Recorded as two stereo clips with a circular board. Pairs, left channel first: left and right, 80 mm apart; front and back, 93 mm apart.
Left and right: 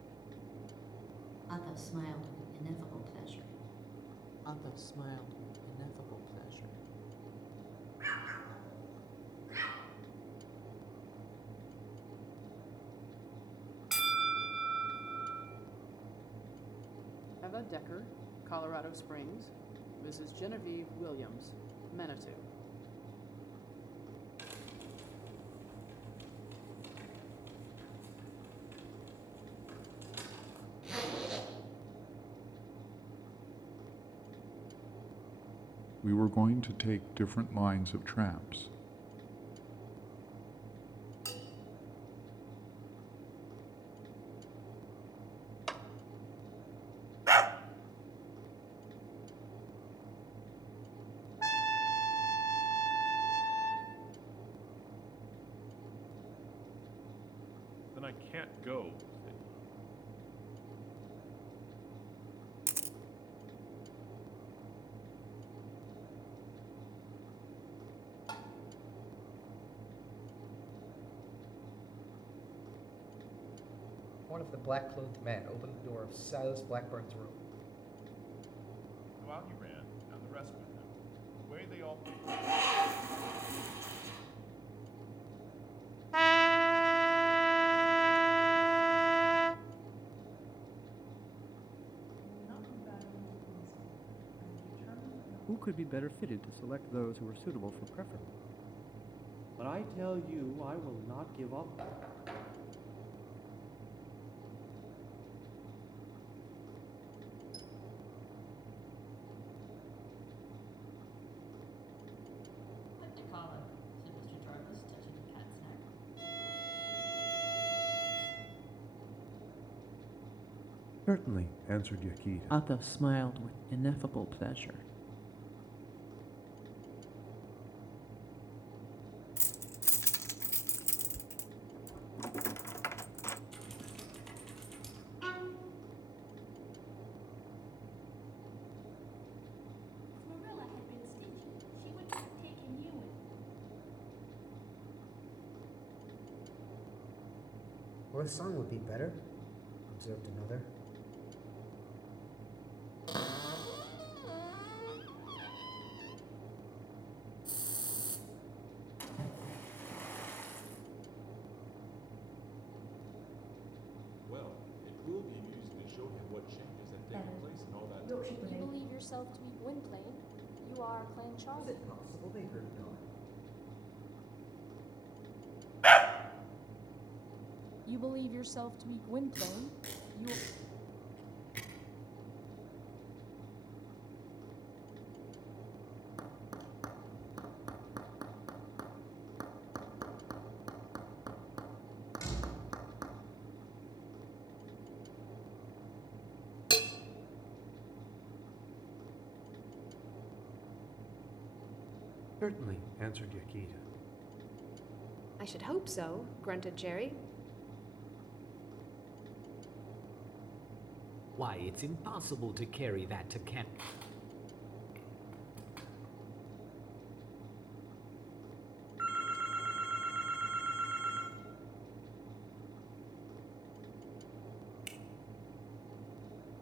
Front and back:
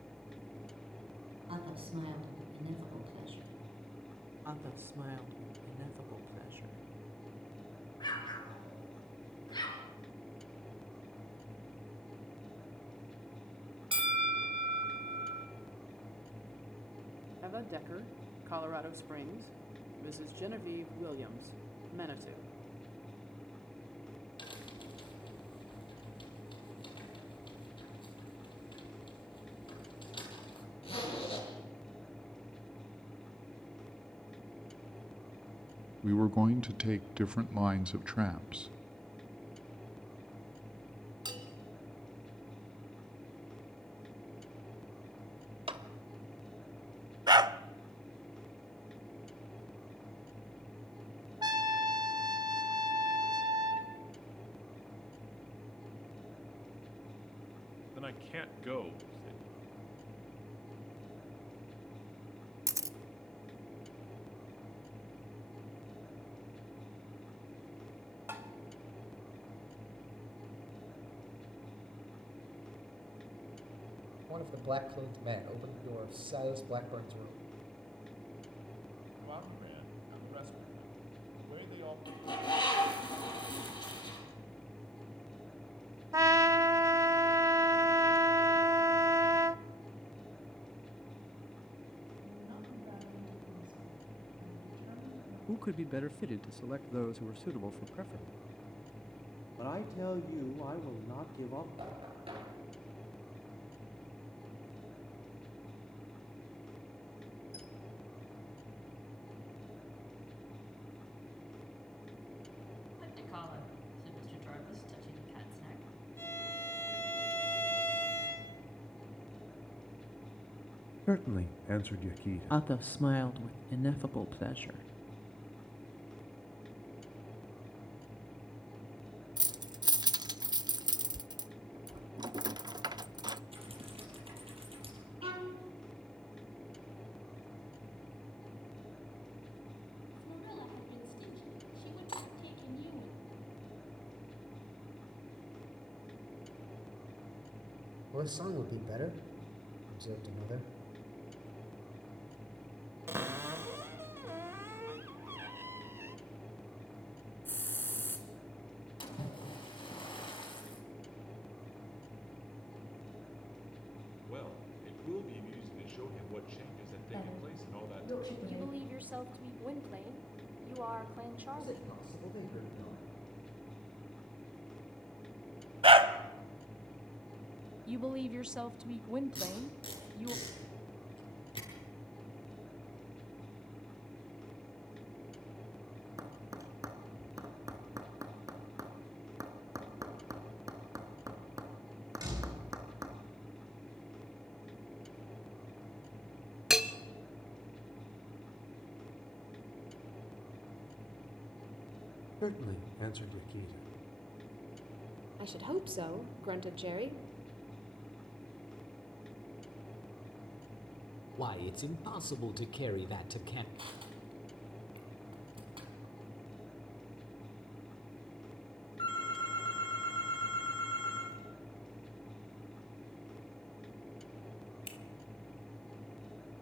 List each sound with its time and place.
1.5 s a woman speaking: straight behind, 7 m
4.5 s a woman speaking: 115° left, 1.5 m
8.0 s an explosion: 40° right, 4.5 m
13.9 s a bell: 175° right, 3.5 m
17.4 s a woman speaking: 125° left, 1.4 m
24.4 s a crack: 30° right, 4.5 m
30.8 s a zipper: 10° right, 8.5 m
36.0 s a man speaking: 115° left, 0.7 m
41.2 s a bell: 140° left, 3 m
45.7 s a clap: 175° left, 1.8 m
47.3 s a dog barking: 135° right, 0.7 m
51.4 s a trumpet: 140° left, 3.5 m
57.9 s a man speaking: 95° right, 0.9 m
62.7 s a camera shutter: 140° right, 0.7 m
68.3 s tapping: 115° left, 2.5 m
74.3 s a man speaking: 165° left, 3 m
79.2 s a man speaking: 170° right, 3 m
82.0 s a bird: 35° right, 6.5 m
86.1 s a trumpet: straight behind, 0.6 m
92.2 s a woman speaking: 150° left, 4.5 m
95.5 s a man speaking: 75° left, 0.5 m
99.6 s a man speaking: 25° right, 1.5 m
101.8 s knocking: 170° right, 10 m
107.5 s a squeak: 65° right, 2 m
113.0 s a woman speaking: 90° left, 6.5 m
116.2 s a violin: 65° left, 5.5 m
121.1 s a man speaking: 55° left, 0.6 m
122.5 s a woman speaking: 55° left, 0.6 m
129.4 s keys jangling: 145° left, 0.5 m
133.5 s typing on a keyboard: 175° left, 6 m
135.2 s a violin: straight behind, 7.5 m
140.1 s a woman speaking: 30° right, 4 m
142.1 s cutlery clinking: 20° left, 1.3 m
148.1 s a man speaking: 145° left, 2.5 m
153.1 s a cupboard door: 115° left, 1.1 m
157.4 s a hiss: 70° left, 3 m
159.0 s a splash: 25° left, 5.5 m
164.2 s a man speaking: 80° right, 2.5 m
167.1 s a woman speaking: 40° right, 4.5 m
168.4 s a woman speaking: 110° left, 1.9 m
171.6 s a man speaking: 25° left, 3.5 m
175.8 s a dog barking: 165° left, 1.4 m
177.9 s a woman speaking: 100° right, 0.9 m
179.3 s tape being pulled: 15° left, 8.5 m
186.2 s tapping: 125° right, 3 m
192.2 s a door slam: 135° left, 7.5 m
196.7 s a bell: 95° left, 1.7 m
202.4 s a man speaking: 20° right, 1.8 m
205.4 s a woman speaking: 175° left, 1.8 m
211.4 s a man speaking: 20° right, 1.4 m
213.8 s crushing: 160° right, 4.5 m
219.0 s a phone ringing: 25° right, 7 m
224.9 s a finger snap: 5° right, 2.5 m